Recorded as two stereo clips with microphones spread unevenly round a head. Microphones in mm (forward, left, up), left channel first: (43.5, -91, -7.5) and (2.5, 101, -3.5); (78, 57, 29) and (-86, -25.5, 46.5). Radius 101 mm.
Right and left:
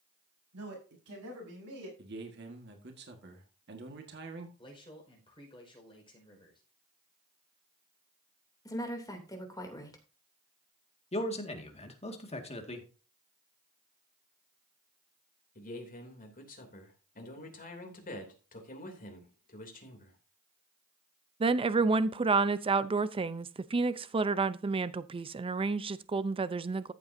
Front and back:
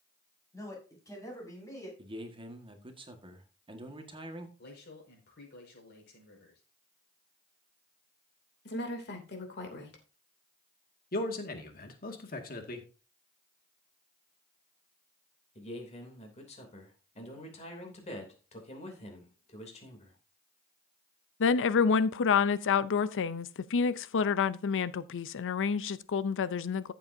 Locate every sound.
0.5 s a man speaking: 100° left, 5.5 m
2.0 s a man speaking: 145° left, 1.8 m
4.6 s a man speaking: 10° right, 5.5 m
8.7 s a woman speaking: 5° right, 3 m
11.1 s a man speaking: 20° right, 2 m
15.6 s a man speaking: 30° right, 3 m
21.4 s a woman speaking: 40° left, 0.6 m